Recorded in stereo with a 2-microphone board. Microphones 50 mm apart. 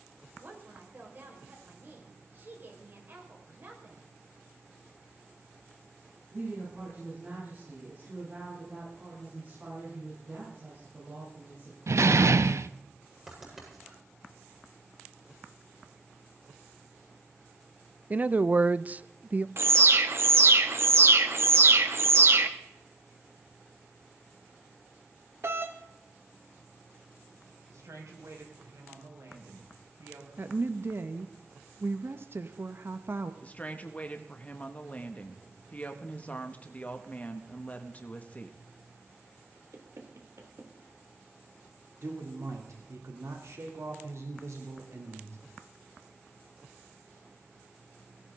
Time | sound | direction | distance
0.4 | a woman speaking | 40° right (ahead or behind) | 4.5 m
6.3 | a woman speaking | 40° right (ahead or behind) | 9 m
11.9 | a door slam | 65° right (ahead or behind) | 0.6 m
13.3 | writing | 5° right (ahead or behind) | 8 m
18.1 | a man speaking | 35° right (ahead or behind) | 0.6 m
19.6 | an alarm | 55° right (ahead or behind) | 1.2 m
25.4 | a doorbell | 60° right (ahead or behind) | 1.6 m
27.7 | a woman speaking | 90° right | 5.5 m
30.4 | a woman speaking | 50° right (ahead or behind) | 1.0 m
33.4 | a woman speaking | 25° left (ahead or behind) | 1.7 m
39.7 | knocking | 80° right | 2.5 m
42.0 | a man speaking | 75° right (ahead or behind) | 3 m